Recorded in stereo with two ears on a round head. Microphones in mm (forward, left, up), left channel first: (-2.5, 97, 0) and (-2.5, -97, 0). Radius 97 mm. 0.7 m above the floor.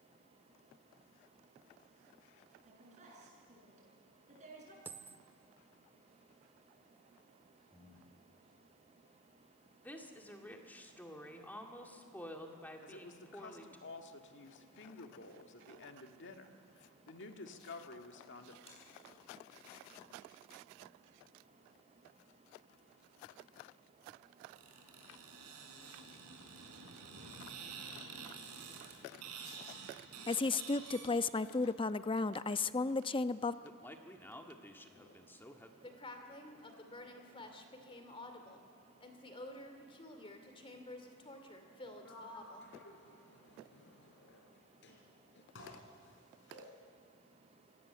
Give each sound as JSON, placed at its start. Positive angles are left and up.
{"t": 2.6, "sound": "a woman speaking", "side_deg": -35, "distance_m": 7.5}
{"t": 4.8, "sound": "a dropped coin", "side_deg": -10, "distance_m": 0.9}
{"t": 7.7, "sound": "breathing", "side_deg": 5, "distance_m": 4.0}
{"t": 9.8, "sound": "a woman speaking", "side_deg": 10, "distance_m": 2.5}
{"t": 12.8, "sound": "a woman speaking", "side_deg": 60, "distance_m": 1.8}
{"t": 18.7, "sound": "chewing", "side_deg": 30, "distance_m": 6.5}
{"t": 24.5, "sound": "a squeak", "side_deg": -80, "distance_m": 4.5}
{"t": 30.3, "sound": "a woman speaking", "side_deg": 25, "distance_m": 0.5}
{"t": 33.6, "sound": "a man speaking", "side_deg": 10, "distance_m": 1.5}
{"t": 35.8, "sound": "a woman speaking", "side_deg": 25, "distance_m": 2.5}
{"t": 42.0, "sound": "a sliding door", "side_deg": 55, "distance_m": 3.5}
{"t": 45.5, "sound": "dishes clattering", "side_deg": 60, "distance_m": 5.5}